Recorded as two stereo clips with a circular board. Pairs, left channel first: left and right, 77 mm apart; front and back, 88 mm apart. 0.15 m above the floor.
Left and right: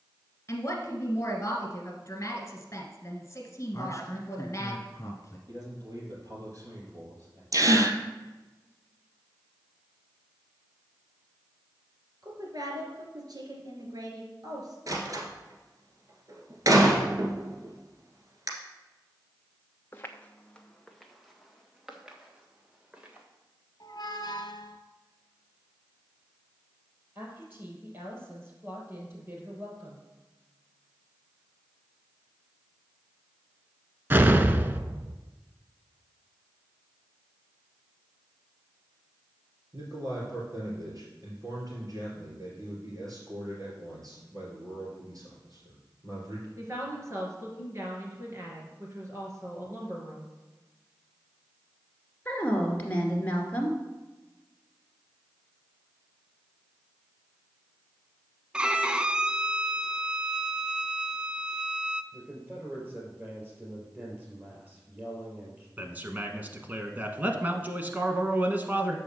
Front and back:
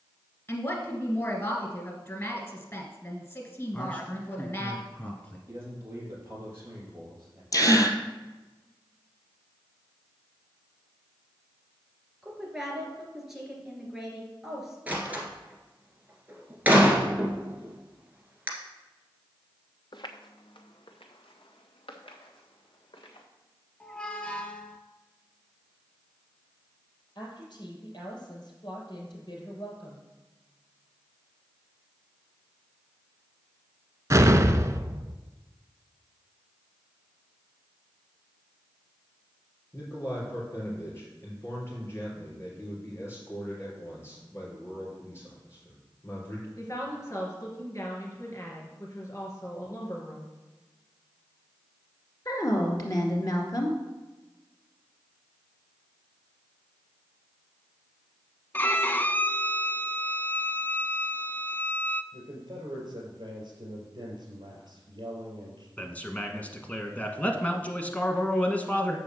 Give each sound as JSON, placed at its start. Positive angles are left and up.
{"t": 0.5, "sound": "a woman speaking", "azimuth_deg": 55, "distance_m": 1.8}
{"t": 3.7, "sound": "a man speaking", "azimuth_deg": 65, "distance_m": 1.6}
{"t": 5.5, "sound": "a man speaking", "azimuth_deg": -120, "distance_m": 4.0}
{"t": 7.5, "sound": "a gasp", "azimuth_deg": -45, "distance_m": 0.9}
{"t": 12.2, "sound": "a woman speaking", "azimuth_deg": -95, "distance_m": 2.5}
{"t": 14.9, "sound": "a door slam", "azimuth_deg": -110, "distance_m": 1.8}
{"t": 19.9, "sound": "footsteps", "azimuth_deg": 30, "distance_m": 1.0}
{"t": 23.8, "sound": "a squeak", "azimuth_deg": 80, "distance_m": 0.6}
{"t": 27.1, "sound": "a woman speaking", "azimuth_deg": -30, "distance_m": 3.5}
{"t": 34.1, "sound": "an explosion", "azimuth_deg": -140, "distance_m": 0.5}
{"t": 39.7, "sound": "a man speaking", "azimuth_deg": -60, "distance_m": 4.0}
{"t": 46.6, "sound": "a woman speaking", "azimuth_deg": -45, "distance_m": 3.0}
{"t": 52.2, "sound": "a woman speaking", "azimuth_deg": 30, "distance_m": 2.0}
{"t": 58.5, "sound": "a violin", "azimuth_deg": -30, "distance_m": 0.5}
{"t": 62.1, "sound": "a man speaking", "azimuth_deg": -150, "distance_m": 3.5}
{"t": 65.8, "sound": "a man speaking", "azimuth_deg": -55, "distance_m": 1.1}